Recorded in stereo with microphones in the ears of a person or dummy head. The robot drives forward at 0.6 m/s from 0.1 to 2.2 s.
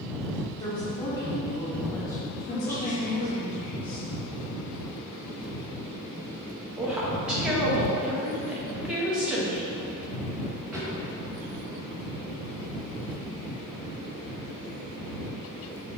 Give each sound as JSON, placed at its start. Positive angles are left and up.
{"t": 0.6, "sound": "a woman speaking", "side_deg": 20, "distance_m": 0.7}
{"t": 2.5, "sound": "a woman speaking", "side_deg": 45, "distance_m": 1.2}
{"t": 6.8, "sound": "a woman speaking", "side_deg": -10, "distance_m": 0.7}
{"t": 10.7, "sound": "a drawer", "side_deg": -5, "distance_m": 0.8}